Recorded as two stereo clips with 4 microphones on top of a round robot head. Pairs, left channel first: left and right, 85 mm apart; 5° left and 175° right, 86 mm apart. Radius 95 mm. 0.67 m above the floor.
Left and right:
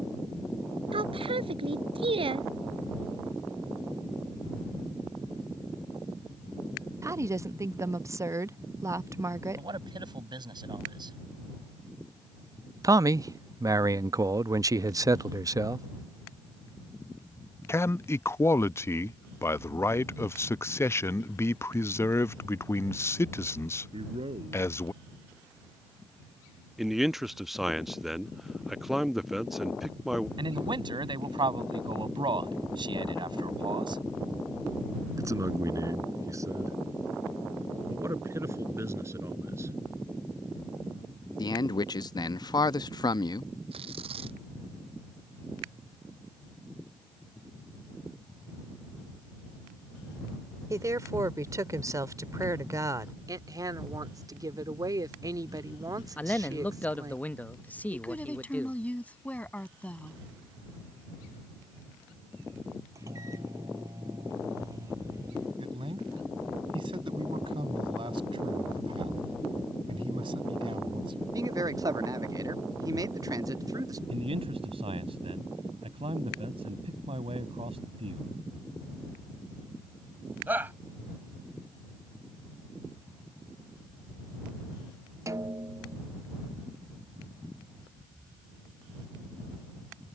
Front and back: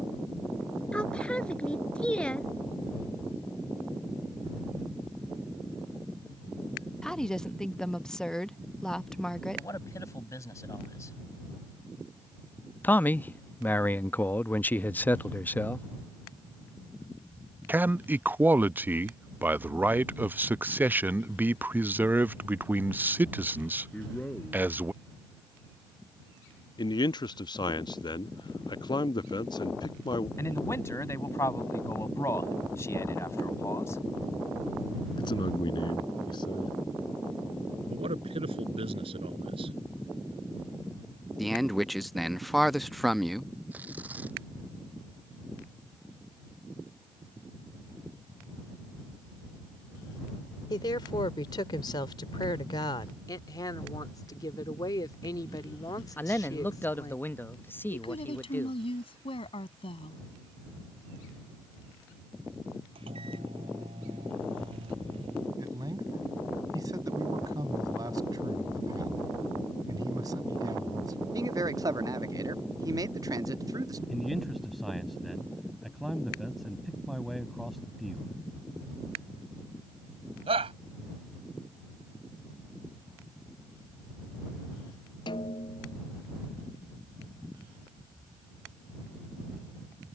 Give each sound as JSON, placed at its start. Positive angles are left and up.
{"t": 0.9, "sound": "a woman speaking", "azimuth_deg": -75}
{"t": 7.0, "sound": "a woman speaking", "azimuth_deg": -70}
{"t": 9.6, "sound": "a man speaking", "azimuth_deg": -55}
{"t": 12.8, "sound": "a man speaking", "azimuth_deg": -55}
{"t": 17.7, "sound": "a man speaking", "azimuth_deg": 125}
{"t": 23.9, "sound": "a man speaking", "azimuth_deg": -75}
{"t": 26.8, "sound": "a man speaking", "azimuth_deg": -5}
{"t": 30.4, "sound": "a man speaking", "azimuth_deg": -60}
{"t": 35.2, "sound": "a man speaking", "azimuth_deg": -40}
{"t": 37.9, "sound": "a man speaking", "azimuth_deg": -155}
{"t": 41.4, "sound": "a man speaking", "azimuth_deg": 90}
{"t": 43.7, "sound": "tearing paper", "azimuth_deg": -100}
{"t": 50.7, "sound": "a woman speaking", "azimuth_deg": -40}
{"t": 53.3, "sound": "a woman speaking", "azimuth_deg": -45}
{"t": 56.2, "sound": "a man speaking", "azimuth_deg": 40}
{"t": 57.9, "sound": "a woman speaking", "azimuth_deg": 15}
{"t": 63.0, "sound": "a microwave", "azimuth_deg": -150}
{"t": 65.6, "sound": "a man speaking", "azimuth_deg": -125}
{"t": 71.3, "sound": "a man speaking", "azimuth_deg": -135}
{"t": 74.1, "sound": "a man speaking", "azimuth_deg": -85}
{"t": 80.5, "sound": "a shout", "azimuth_deg": -165}
{"t": 85.3, "sound": "a snare drum", "azimuth_deg": -35}